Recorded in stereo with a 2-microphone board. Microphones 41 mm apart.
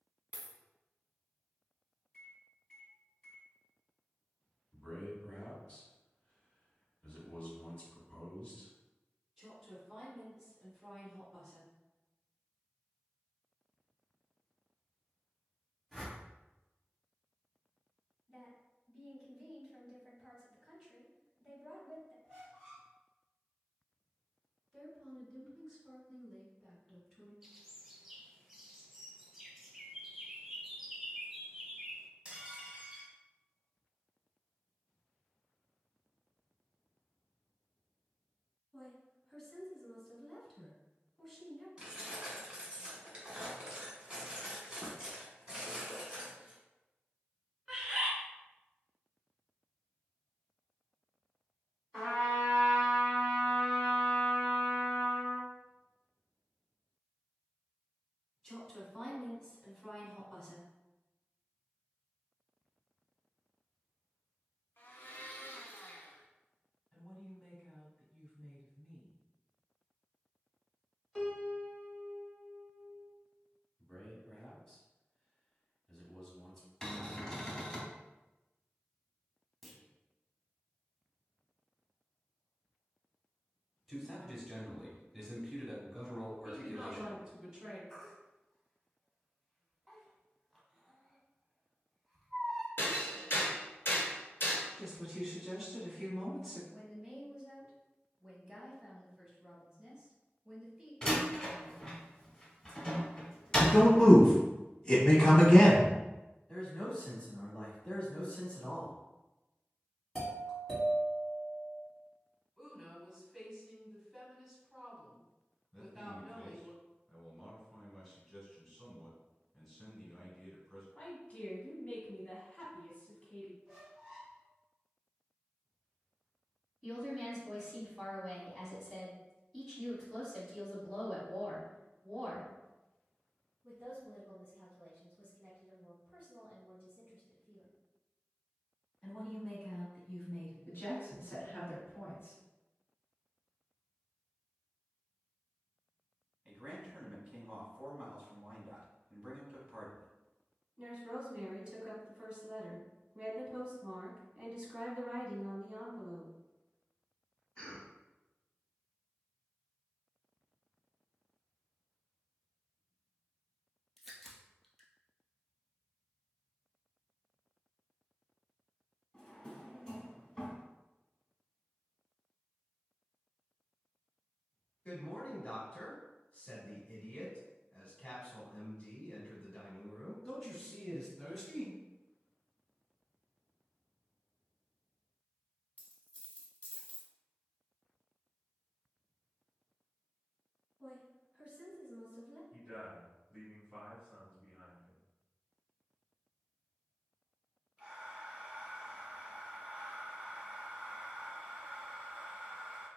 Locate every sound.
0.3 s a dropped coin: 40° right (ahead or behind), 0.8 m
2.1 s a microwave: 15° left (ahead or behind), 1.4 m
4.7 s a man speaking: 25° left (ahead or behind), 1.8 m
9.4 s a woman speaking: 15° right (ahead or behind), 2.0 m
15.9 s a whoosh: 5° right (ahead or behind), 1.7 m
18.3 s a woman speaking: 10° right (ahead or behind), 1.2 m
22.2 s a squeak: 25° right (ahead or behind), 1.8 m
24.7 s a woman speaking: centre (ahead or behind), 2.0 m
27.4 s a bird: 10° right (ahead or behind), 0.7 m
32.2 s dishes clattering: 25° right (ahead or behind), 0.7 m
38.7 s a woman speaking: centre (ahead or behind), 1.3 m
41.8 s keys jangling: 25° right (ahead or behind), 1.2 m
47.7 s a bird: 15° right (ahead or behind), 0.9 m
51.9 s a trumpet: 10° right (ahead or behind), 1.8 m
58.4 s a woman speaking: 15° left (ahead or behind), 1.3 m
64.8 s a blender: 55° left (ahead or behind), 0.6 m
66.9 s a woman speaking: 20° left (ahead or behind), 1.5 m
71.2 s a piano: 15° left (ahead or behind), 0.8 m
73.8 s a man speaking: 10° left (ahead or behind), 1.0 m
76.8 s a cupboard door: 15° left (ahead or behind), 1.0 m
79.6 s a clunk: centre (ahead or behind), 0.6 m
83.9 s a man speaking: centre (ahead or behind), 1.1 m
86.4 s a woman speaking: 15° right (ahead or behind), 1.6 m
87.9 s a baby crying: centre (ahead or behind), 0.8 m
92.8 s hammering: 55° left (ahead or behind), 1.2 m
94.8 s a woman speaking: centre (ahead or behind), 1.5 m
96.7 s a woman speaking: 20° right (ahead or behind), 1.0 m
101.0 s a door slam: 15° left (ahead or behind), 1.1 m
103.6 s a man speaking: 20° left (ahead or behind), 1.0 m
106.5 s a man speaking: 25° left (ahead or behind), 1.1 m
110.2 s a doorbell: 5° left (ahead or behind), 1.6 m
112.6 s a woman speaking: 5° right (ahead or behind), 1.4 m
115.7 s a man speaking: centre (ahead or behind), 1.5 m
121.0 s a woman speaking: 35° left (ahead or behind), 1.3 m
123.7 s a squeak: 20° right (ahead or behind), 1.5 m
126.8 s a woman speaking: 5° right (ahead or behind), 1.6 m
133.6 s a woman speaking: 40° right (ahead or behind), 2.0 m
139.0 s a woman speaking: 10° left (ahead or behind), 1.0 m
140.7 s a woman speaking: 50° left (ahead or behind), 1.4 m
146.4 s a man speaking: 25° right (ahead or behind), 1.4 m
150.8 s a woman speaking: 25° right (ahead or behind), 1.1 m
157.6 s a cough: 30° left (ahead or behind), 1.0 m
164.0 s a crack: 5° left (ahead or behind), 0.8 m
169.1 s a drawer: 20° left (ahead or behind), 0.9 m
174.8 s a man speaking: 30° left (ahead or behind), 1.2 m
180.2 s a man speaking: 15° left (ahead or behind), 1.4 m
185.8 s a dropped coin: 30° left (ahead or behind), 0.8 m
190.8 s a woman speaking: 35° right (ahead or behind), 1.7 m
192.5 s a man speaking: 15° right (ahead or behind), 1.6 m
197.8 s breathing: 30° right (ahead or behind), 1.0 m